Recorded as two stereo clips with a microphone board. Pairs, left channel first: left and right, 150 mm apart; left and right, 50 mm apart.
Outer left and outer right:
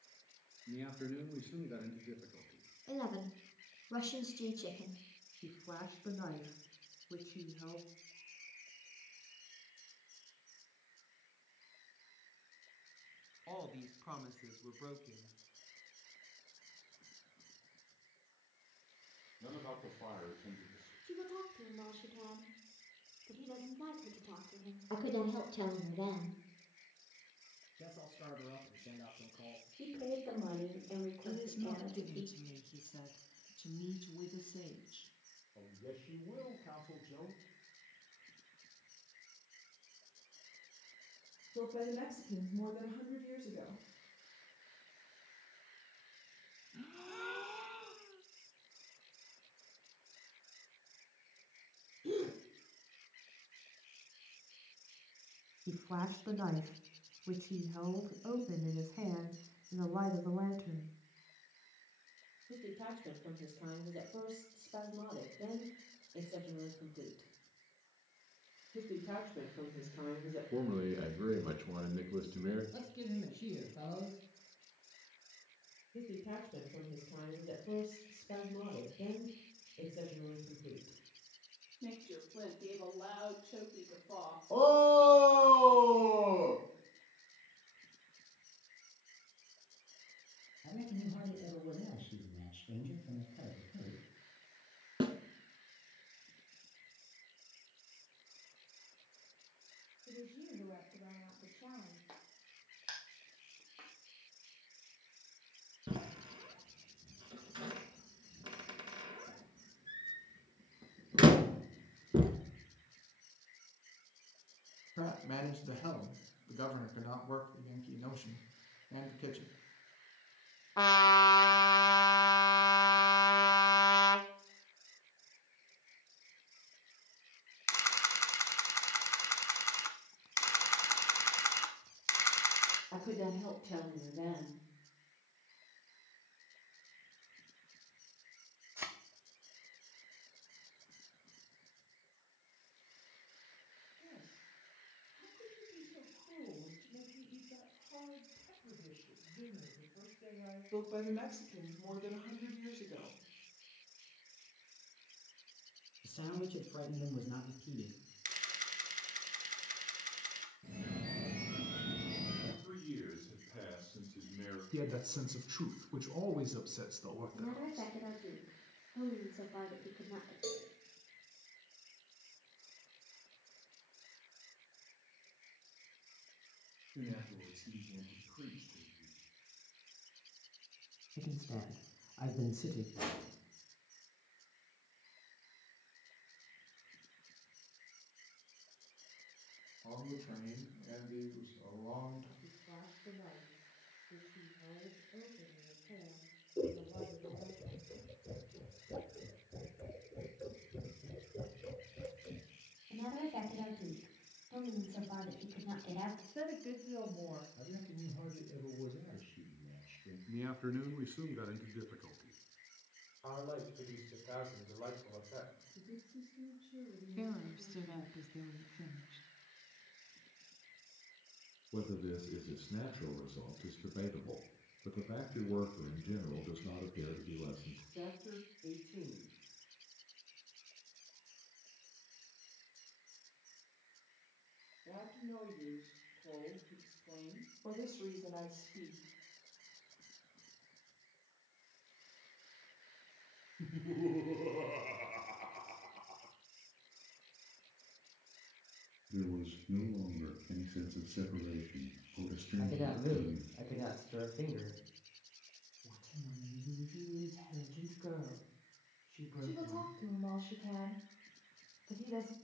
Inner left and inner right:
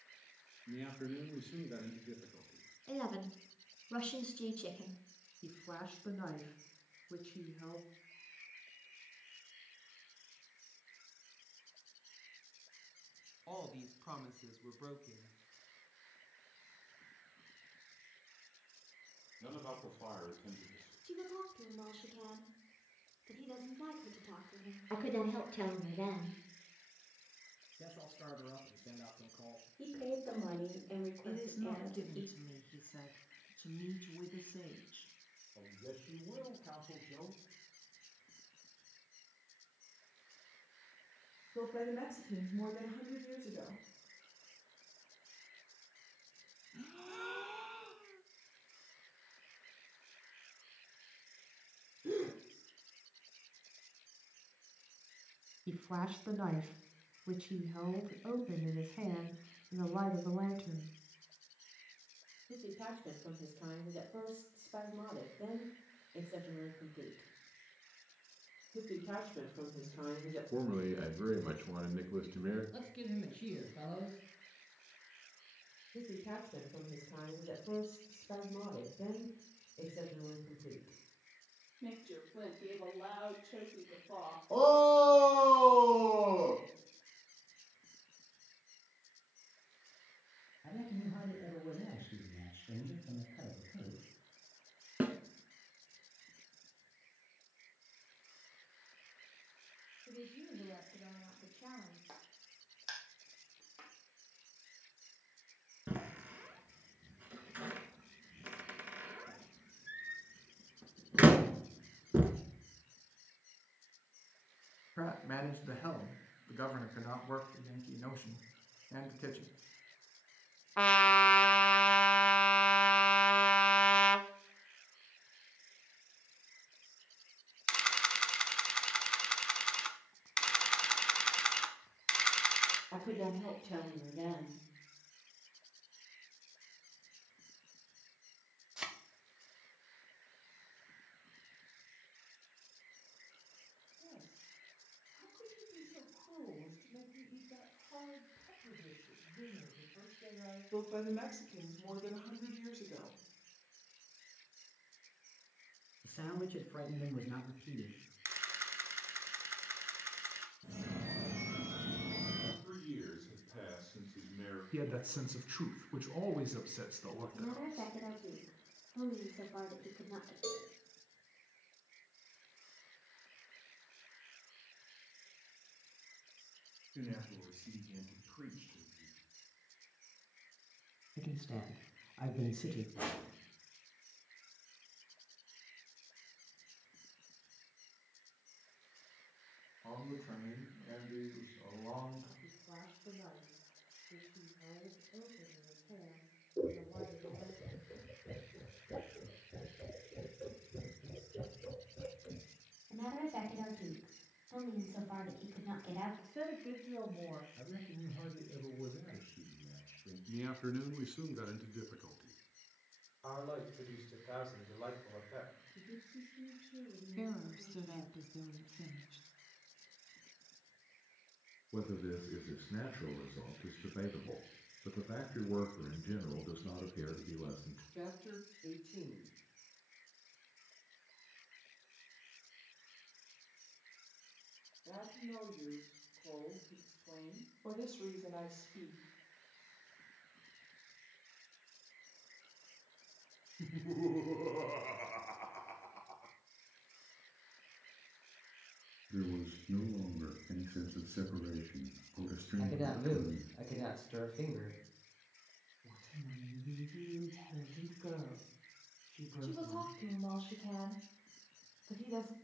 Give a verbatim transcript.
In the afternoon, we soon got into difficulty. eleven. Russian stew chicken. He flashed the knife, which he held. All these promises were broken. None about the fire is hinted. She will talk to him while she can, but he doesn't like her to talk to him. I could not help telling her then. Guess I'll start her up and send out some calls. He paid the money and requested it is not given to me, he said, to meet with the sage. Oh, yes you will, Counsel Joe. Built by the Mexicans more than a hundred years ago. He flashed the knife, which he held open in his hand in the light of the lantern. His detachment from his kind is at first spasmodic, then exemplary complete. His detachment from his kind is at... Formerly, I very much wanted Nicholas Demare. Let's give him a cheer, fellows. His detachment from his kind is at first spasmodic, then exemplary complete. Mixture Flint gave a loud, choky guffaw. Oh! I reckon you hardly ever would have shooting that stranger from the cut of the coat. It is you who have thrown out the challenge. Pratt managed the helm. The governor could not work the Yankee notion. And the kitchen. I could not help telling her then. Yes. How could you be so cruel as to make me eat that horrid pepper dish at dinner the first day I... Built by the Mexicans more than a hundred years ago. The sound which had frightened them was not repeated. Three years had passed since his marriage. He had that sense of truth which always upsets the Orthodox. The matter affected our Duke, only insofar that he could not... Soon afterwards, he began to preach to the Duke. I can stand. I've been sitting. On the train, Andy was a long time. He flashed the knife, which he held open in his hand in the light of the lantern. The matter affected our Duke, only insofar that he could not get out. Said a good deal more. I reckon you hardly ever was at a shooting match. In the afternoon, we soon got into difficulty. Our light produced a thousand delightful effects. Pharaoh stood up as though he'd finished. Whether this is its natural result is debatable, but the factory worker in general does not appear to be lessened. Chapter eighteen. That no use, Cole, he exclaimed. For this reason I speak. There was no longer any sense of separation or estrangement. I could not move. I could not stir a finger. What an unusually intelligent girl. She broke She will in. Talk to him all she can, but he doesn't.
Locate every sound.
0.7 s a man speaking: 10° left (ahead or behind), 2.5 m
2.9 s a woman speaking: 25° left (ahead or behind), 1.7 m
5.4 s a woman speaking: 20° left (ahead or behind), 2.0 m
7.9 s a bird: 20° left (ahead or behind), 6.5 m
13.5 s a woman speaking: centre (ahead or behind), 1.2 m
19.4 s a man speaking: 30° left (ahead or behind), 5 m
21.0 s a woman speaking: centre (ahead or behind), 3 m
24.9 s a woman speaking: 30° left (ahead or behind), 2.5 m
27.8 s a man speaking: 25° left (ahead or behind), 1.9 m
29.8 s a woman speaking: 15° left (ahead or behind), 6 m
31.2 s a woman speaking: 35° left (ahead or behind), 1.5 m
35.5 s a man speaking: 25° left (ahead or behind), 4.5 m
41.5 s a woman speaking: 55° left (ahead or behind), 2.5 m
46.7 s a gasp: centre (ahead or behind), 1.0 m
52.0 s a gasp: 40° right (ahead or behind), 5 m
55.7 s a woman speaking: 20° right (ahead or behind), 1.5 m
62.5 s a woman speaking: 30° right (ahead or behind), 4 m
68.7 s a woman speaking: 15° left (ahead or behind), 6 m
70.5 s a man speaking: 30° right (ahead or behind), 1.5 m
72.7 s a man speaking: 20° left (ahead or behind), 3.5 m
75.9 s a woman speaking: 60° left (ahead or behind), 4 m
81.8 s a woman speaking: 5° left (ahead or behind), 4.5 m
84.5 s a shout: 15° left (ahead or behind), 5 m
90.6 s a man speaking: 60° left (ahead or behind), 4 m
95.0 s a snare drum: 30° right (ahead or behind), 0.9 m
100.1 s a woman speaking: 30° left (ahead or behind), 4 m
102.1 s a crack: 5° right (ahead or behind), 4 m
105.9 s a door slam: 30° right (ahead or behind), 1.3 m
115.0 s a man speaking: 40° left (ahead or behind), 1.9 m
120.8 s a trumpet: 25° left (ahead or behind), 0.8 m
127.7 s a camera shutter: 20° left (ahead or behind), 0.8 m
132.9 s a woman speaking: 15° left (ahead or behind), 4 m
138.8 s a thud: 15° right (ahead or behind), 1.5 m
144.0 s a woman speaking: 65° left (ahead or behind), 4.5 m
150.7 s a woman speaking: centre (ahead or behind), 4 m
156.0 s a man speaking: 35° left (ahead or behind), 2 m
158.2 s a camera shutter: 60° right (ahead or behind), 1.2 m
160.6 s a phone ringing: 65° right (ahead or behind), 1.3 m
162.6 s a man speaking: 10° left (ahead or behind), 5.5 m
164.7 s a man speaking: 30° right (ahead or behind), 1.7 m
167.3 s a woman speaking: 20° left (ahead or behind), 5.5 m
170.4 s a cowbell: 25° left (ahead or behind), 5.5 m
176.9 s a man speaking: 30° right (ahead or behind), 3 m
181.2 s a man speaking: 20° left (ahead or behind), 1.3 m
182.9 s a whoosh: 30° left (ahead or behind), 5 m
189.8 s a man speaking: 70° left (ahead or behind), 5 m
192.4 s a woman speaking: 30° left (ahead or behind), 4.5 m
196.6 s scissors: 15° left (ahead or behind), 1.2 m
202.9 s a woman speaking: 30° right (ahead or behind), 5 m
206.2 s a woman speaking: 5° right (ahead or behind), 2.5 m
207.6 s a man speaking: 55° left (ahead or behind), 2.5 m
210.3 s a man speaking: 15° right (ahead or behind), 1.2 m
213.2 s a man speaking: 15° left (ahead or behind), 6.5 m
215.8 s a woman speaking: 5° right (ahead or behind), 3 m
217.2 s a woman speaking: 5° left (ahead or behind), 1.3 m
221.7 s a man speaking: 40° left (ahead or behind), 1.7 m
227.9 s a man speaking: 15° left (ahead or behind), 4.5 m
234.8 s a woman speaking: 60° left (ahead or behind), 4 m
237.6 s a woman speaking: 20° left (ahead or behind), 5.5 m
243.6 s laughter: 60° left (ahead or behind), 2.5 m
249.1 s a man speaking: 50° right (ahead or behind), 1.6 m
252.6 s a man speaking: 15° left (ahead or behind), 5 m
255.8 s a woman speaking: 15° left (ahead or behind), 5 m
259.4 s a woman speaking: 20° left (ahead or behind), 5.5 m